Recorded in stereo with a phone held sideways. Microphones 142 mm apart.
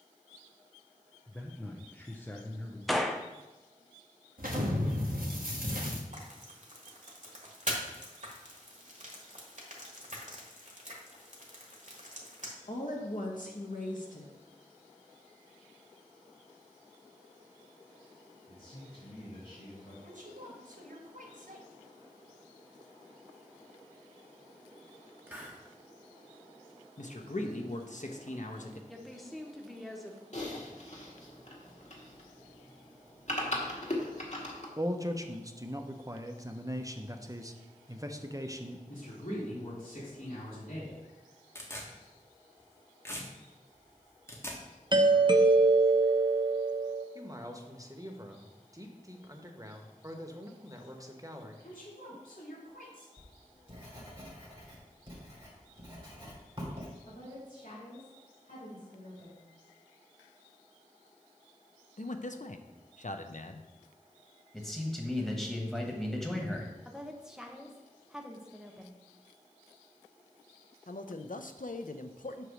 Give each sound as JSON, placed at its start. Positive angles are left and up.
{"t": 1.3, "sound": "a man speaking", "side_deg": 10, "distance_m": 0.7}
{"t": 2.9, "sound": "a gunshot", "side_deg": 0, "distance_m": 0.5}
{"t": 4.4, "sound": "an explosion", "side_deg": -80, "distance_m": 1.3}
{"t": 6.1, "sound": "frying", "side_deg": -60, "distance_m": 1.4}
{"t": 12.7, "sound": "a woman speaking", "side_deg": 65, "distance_m": 1.3}
{"t": 18.5, "sound": "a man speaking", "side_deg": 55, "distance_m": 2.5}
{"t": 20.0, "sound": "a woman speaking", "side_deg": -70, "distance_m": 1.5}
{"t": 25.3, "sound": "a hiss", "side_deg": -15, "distance_m": 1.3}
{"t": 27.0, "sound": "a man speaking", "side_deg": 60, "distance_m": 0.9}
{"t": 28.9, "sound": "a woman speaking", "side_deg": 0, "distance_m": 0.9}
{"t": 30.3, "sound": "typing on a keyboard", "side_deg": 55, "distance_m": 1.4}
{"t": 34.8, "sound": "a man speaking", "side_deg": -25, "distance_m": 0.6}
{"t": 38.9, "sound": "a man speaking", "side_deg": 85, "distance_m": 2.5}
{"t": 41.5, "sound": "tearing paper", "side_deg": 15, "distance_m": 1.3}
{"t": 44.9, "sound": "a doorbell", "side_deg": -35, "distance_m": 0.6}
{"t": 47.1, "sound": "a man speaking", "side_deg": -25, "distance_m": 0.9}
{"t": 51.6, "sound": "a woman speaking", "side_deg": 75, "distance_m": 2.5}
{"t": 53.2, "sound": "writing", "side_deg": -35, "distance_m": 2.5}
{"t": 57.1, "sound": "a woman speaking", "side_deg": 80, "distance_m": 4.0}
{"t": 62.0, "sound": "a man speaking", "side_deg": 60, "distance_m": 0.6}
{"t": 64.5, "sound": "a man speaking", "side_deg": 5, "distance_m": 1.1}
{"t": 66.8, "sound": "a woman speaking", "side_deg": -5, "distance_m": 0.9}
{"t": 70.9, "sound": "a man speaking", "side_deg": 70, "distance_m": 0.5}